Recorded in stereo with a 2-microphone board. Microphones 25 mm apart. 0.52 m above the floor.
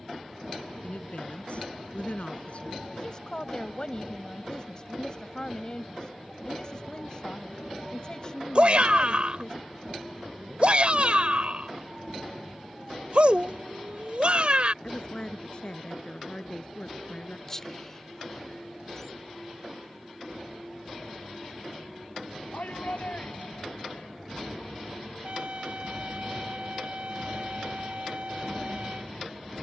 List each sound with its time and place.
0.8 s a woman speaking: 50° left (ahead or behind)
2.9 s a woman speaking: 30° left (ahead or behind)
8.6 s a shout: 50° right (ahead or behind)
14.8 s a woman speaking: 35° left (ahead or behind)
17.5 s whispering: 20° left (ahead or behind)
22.5 s a shout: 75° left (ahead or behind)
25.2 s a trumpet: 55° right (ahead or behind)